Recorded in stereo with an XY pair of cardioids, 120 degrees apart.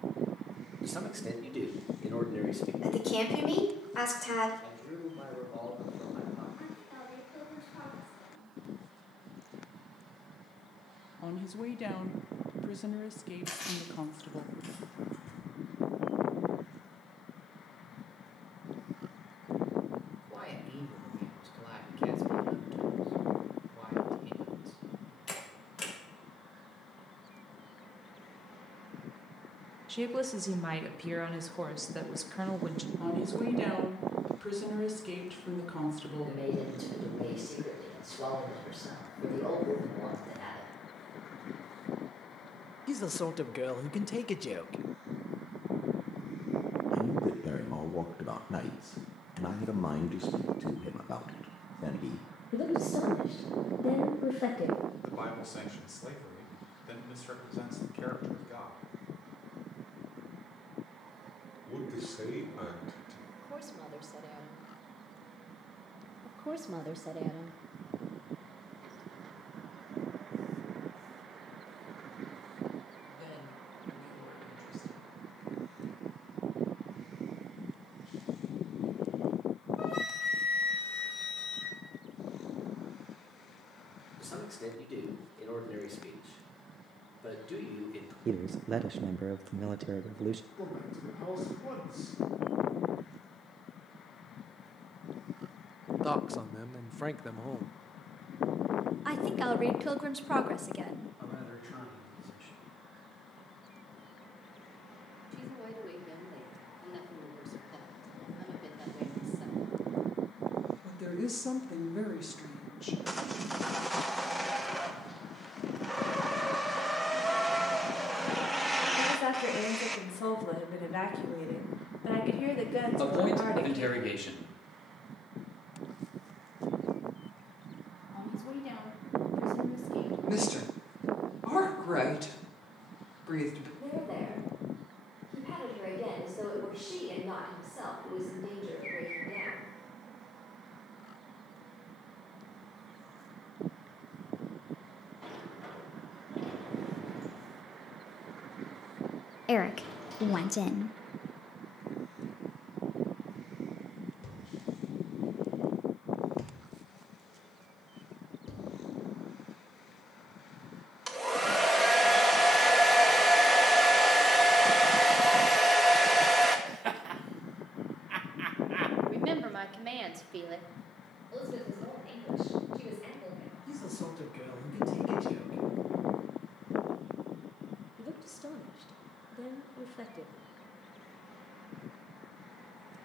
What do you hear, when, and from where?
0.8 s a man speaking: 20° right, 2.5 m; by 2.7 s 15° left, 3.5 m
2.8 s a woman speaking: 45° left, 4 m
4.6 s a man speaking: 35° left, 3.5 m
6.6 s a woman speaking: 50° left, 5 m
11.2 s a woman speaking: 40° left, 0.8 m
13.4 s a splash: 60° left, 3 m
20.1 s a man speaking: 10° left, 4 m
25.3 s a camera shutter: 45° left, 3 m
29.9 s a woman speaking: 5° right, 1.5 m
33.0 s a woman speaking: 5° left, 4.5 m
36.2 s a man speaking: 35° left, 5 m
42.9 s a man speaking: 30° left, 0.7 m
46.9 s a man speaking: 30° left, 1.0 m
52.5 s a woman speaking: 60° left, 2.0 m
55.0 s a man speaking: 45° left, 5.5 m
61.7 s a man speaking: 20° left, 5 m
63.3 s a woman speaking: 20° right, 2 m
66.2 s a woman speaking: 15° right, 0.7 m
73.1 s a woman speaking: 60° left, 6 m
79.8 s a flute: 30° left, 7.5 m
84.2 s a man speaking: 35° left, 4.5 m
88.2 s a man speaking: 40° right, 0.5 m
90.6 s a man speaking: 50° left, 4 m
96.0 s a man speaking: 5° left, 0.6 m
99.0 s a woman speaking: 10° right, 1.3 m
101.2 s a man speaking: 35° left, 7.5 m
105.3 s a woman speaking: 10° left, 3.5 m
110.8 s a woman speaking: 35° left, 2 m
113.1 s sawing: 5° right, 1.1 m
119.0 s a woman speaking: 70° left, 3 m
123.0 s a man speaking: 60° left, 3 m
128.1 s a woman speaking: 60° left, 3 m
130.3 s a woman speaking: 55° left, 3.5 m
133.8 s a woman speaking: 10° left, 4.5 m
138.8 s a bird: 55° left, 5 m
145.2 s a sliding door: 25° left, 4 m
149.5 s a woman speaking: 35° left, 0.6 m
154.2 s a thud: 65° left, 2.5 m
161.1 s a hair dryer: 5° left, 2 m
166.7 s laughter: 50° right, 1.2 m
169.1 s a woman speaking: 45° right, 1.6 m
171.3 s a woman speaking: 20° left, 6 m
173.7 s a man speaking: 35° left, 8.5 m
178.0 s a woman speaking: 20° left, 2 m